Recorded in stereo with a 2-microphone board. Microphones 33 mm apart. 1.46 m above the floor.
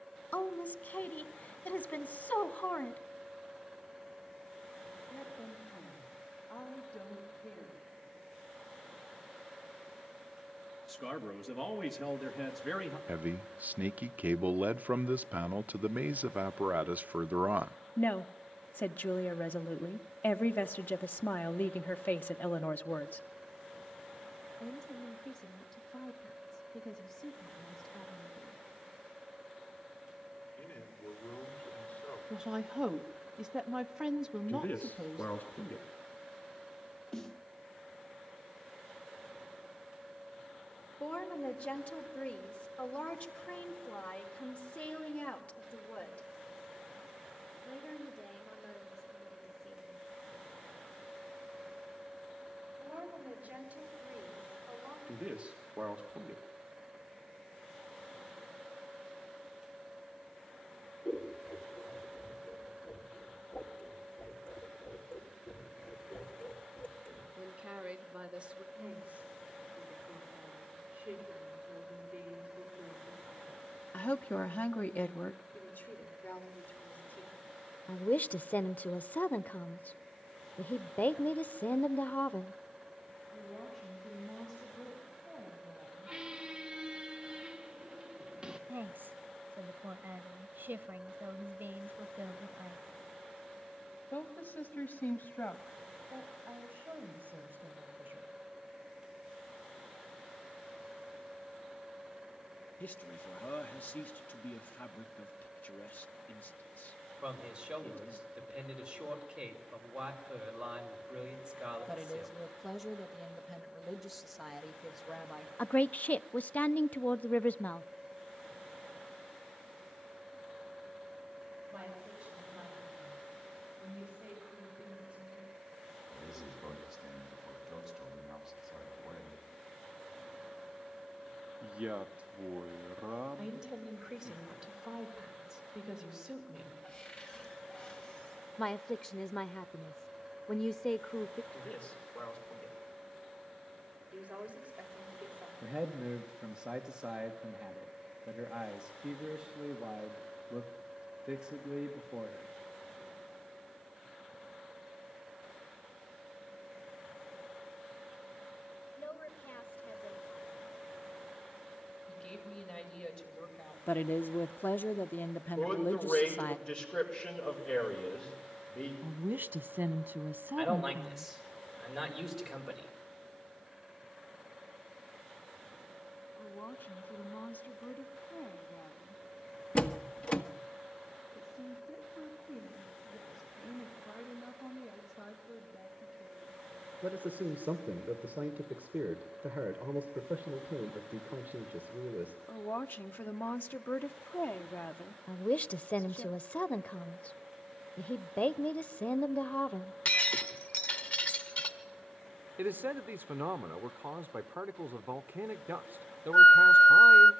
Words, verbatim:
Oh, Miss Katy, it has been so horrid. Let them come. I don't care. Scarboroughs have always held their heads very high. Heavy, snaky cable led from this panel to the maze of apparatus further on. No, said Julia resolutely, every vestige of a smile leaving her face at Eleanor's words. I'm increasing it to five pounds because you suit me most admirably. In it were rooms and soap. What I hope is that my friends will not this, suppose... Whilst Peter. Born on a gentle breeze, a large crane fly comes sailing out of the wood. Later in the day, my mother was coming to see me. Born on a gentle breeze, a large... This, whilst Peter. When carried by the swift... I hope you are hungry, Edward. I wish to send him to a southern college, but he begged me to send him to Harvard. Thanks, said the poor Admiral, shivering as though his veins were filled with ice. Both the sisters seemed struck, but I assure you, said Mister Fisher. History for her has ceased to be a fabric of picturesque incidents. From his shoulders depended a short cape of white fur lined with brilliant scarlet silk. But it silk. Is with pleasure that the Independent Religious Society gives Rabbi... A great ship was standing towards the river's mouth. My affliction is my weakness. When you say cruel things to me... This is going to stand before a judgestone on the opposite side of the way. Я твой раб. I intend increasing that to five pounds because you suit me. My affliction is my happiness. When you say cruel things. This, where else will get? He was always expecting to get better. Her head moved from side to side from habit, but her eyes, feverishly wide, looked fixedly before her. No repast had been He gave me an idea to work out. But it is with pleasure that the Independent Would Religious the rate Society... Of description of areas be... I wish to send him to a southern... I don't like this. I'm not used to company. We're watching for the monster bird of prey, Robin. It seems fit for a queen, yet this queen is quiet enough on the outside for a dog to kill. Let us assume something of the scientific spirit, the hard, almost professional tone of the conscientious realist. We're watching for the monster bird of prey, rather. I wish to send him to a southern college, but he begged me to send him to Harvard. It is said that these phenomena were caused by particles of volcanic dust that were cast high in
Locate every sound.
0.3 s a woman speaking: 65° left (ahead or behind), 1.8 m
5.1 s a woman speaking: 50° left (ahead or behind), 5 m
10.9 s a man speaking: 5° left (ahead or behind), 2.5 m
13.1 s a man speaking: 55° right (ahead or behind), 0.6 m
18.0 s a woman speaking: 75° left (ahead or behind), 1.2 m
24.6 s a woman speaking: 20° left (ahead or behind), 3 m
30.6 s a man speaking: 70° left (ahead or behind), 4 m
32.3 s a woman speaking: 20° right (ahead or behind), 2 m
34.5 s a man speaking: 65° left (ahead or behind), 2.5 m
37.1 s a snare drum: 20° left (ahead or behind), 1.1 m
41.0 s a woman speaking: 50° left (ahead or behind), 4 m
47.6 s a woman speaking: 15° left (ahead or behind), 4 m
52.8 s a woman speaking: 40° right (ahead or behind), 7.5 m
55.1 s a man speaking: 35° right (ahead or behind), 2.5 m
61.0 s scissors: 50° left (ahead or behind), 4.5 m
67.4 s a woman speaking: 30° right (ahead or behind), 2 m
68.8 s a woman speaking: 40° right (ahead or behind), 6 m
73.9 s a woman speaking: 70° left (ahead or behind), 1.4 m
75.5 s a woman speaking: 85° left, 4 m
77.9 s a woman speaking: 55° left (ahead or behind), 0.8 m
83.3 s a woman speaking: 10° left (ahead or behind), 9.5 m
86.1 s a squeak: 25° right (ahead or behind), 2 m
88.7 s a woman speaking: 80° right, 1.3 m
94.1 s a woman speaking: 75° left (ahead or behind), 2 m
96.1 s a woman speaking: 80° right, 7 m
102.8 s a man speaking: 65° left (ahead or behind), 1.5 m
107.2 s a man speaking: 25° right (ahead or behind), 5.5 m
111.9 s a woman speaking: centre (ahead or behind), 1.9 m
115.6 s a woman speaking: 55° left (ahead or behind), 0.6 m
121.7 s a woman speaking: 30° right (ahead or behind), 9 m
126.1 s a man speaking: 5° right (ahead or behind), 8 m
131.6 s a man speaking: 40° right (ahead or behind), 1.0 m
133.4 s a woman speaking: 15° right (ahead or behind), 5.5 m
136.8 s a cupboard door: 40° left (ahead or behind), 9 m
138.6 s a woman speaking: 30° left (ahead or behind), 0.5 m
141.5 s a man speaking: 45° left (ahead or behind), 5.5 m
144.1 s a woman speaking: 40° right (ahead or behind), 7 m
145.6 s a man speaking: 20° right (ahead or behind), 2.0 m
159.0 s a woman speaking: 85° left, 2.5 m
162.1 s a woman speaking: 30° left (ahead or behind), 9 m
163.9 s a woman speaking: 70° left (ahead or behind), 0.8 m
165.6 s a man speaking: 30° left (ahead or behind), 7 m
169.0 s a woman speaking: 80° right, 1.1 m
170.6 s a man speaking: 5° right (ahead or behind), 5.5 m
176.4 s a woman speaking: 70° left (ahead or behind), 2.5 m
179.8 s a door slam: 40° left (ahead or behind), 1.7 m
181.3 s a woman speaking: 5° right (ahead or behind), 4 m
187.0 s a man speaking: 60° right (ahead or behind), 1.9 m
192.5 s a woman speaking: 80° left, 1.2 m
195.3 s a woman speaking: 50° left (ahead or behind), 0.7 m
200.1 s breaking glass: 50° left (ahead or behind), 2.0 m
202.6 s a man speaking: 75° right (ahead or behind), 0.8 m
206.3 s a flute: 35° left (ahead or behind), 0.6 m